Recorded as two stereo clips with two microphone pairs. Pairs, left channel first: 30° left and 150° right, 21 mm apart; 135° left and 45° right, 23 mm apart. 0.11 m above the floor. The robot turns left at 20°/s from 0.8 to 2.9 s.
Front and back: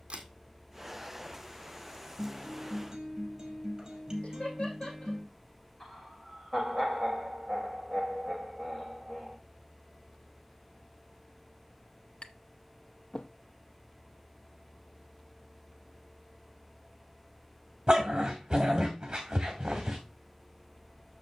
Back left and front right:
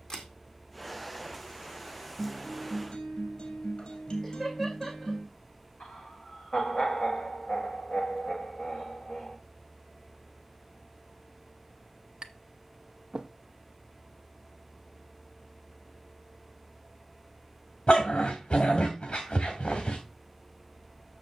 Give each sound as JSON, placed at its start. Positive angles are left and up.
{"t": 0.1, "sound": "a camera shutter", "azimuth_deg": -175, "distance_m": 2.0}
{"t": 2.2, "sound": "a guitar", "azimuth_deg": 165, "distance_m": 3.0}
{"t": 4.2, "sound": "laughter", "azimuth_deg": 60, "distance_m": 4.5}
{"t": 5.8, "sound": "laughter", "azimuth_deg": 105, "distance_m": 7.0}
{"t": 12.2, "sound": "tapping", "azimuth_deg": -5, "distance_m": 0.6}
{"t": 17.9, "sound": "a dog barking", "azimuth_deg": 155, "distance_m": 2.5}